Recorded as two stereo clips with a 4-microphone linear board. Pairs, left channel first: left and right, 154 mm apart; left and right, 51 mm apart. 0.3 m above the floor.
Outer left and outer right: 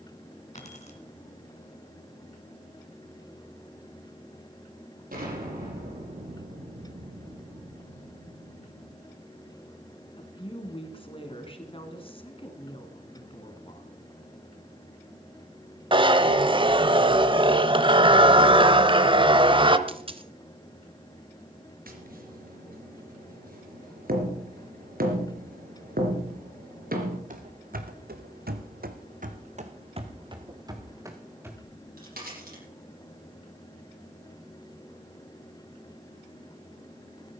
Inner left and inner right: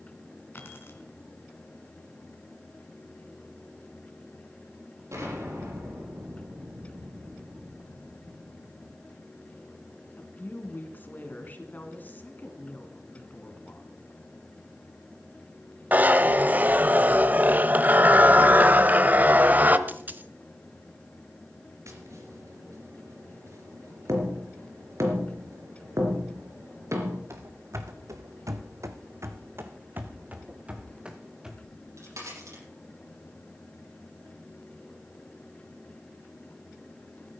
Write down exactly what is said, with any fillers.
She found a second needle in the door block.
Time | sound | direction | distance
0.6 | keys jangling | 50° left (ahead or behind) | 2.5 m
5.1 | an explosion | 75° right (ahead or behind) | 8 m
10.2 | a woman speaking | 35° left (ahead or behind) | 2.5 m
15.9 | a zipper | 35° right (ahead or behind) | 0.9 m
19.9 | a dropped coin | 35° right (ahead or behind) | 0.9 m
21.9 | tapping | 70° right (ahead or behind) | 3.5 m
27.3 | running footsteps | 60° right (ahead or behind) | 1.9 m
31.6 | a crack | 80° right | 9 m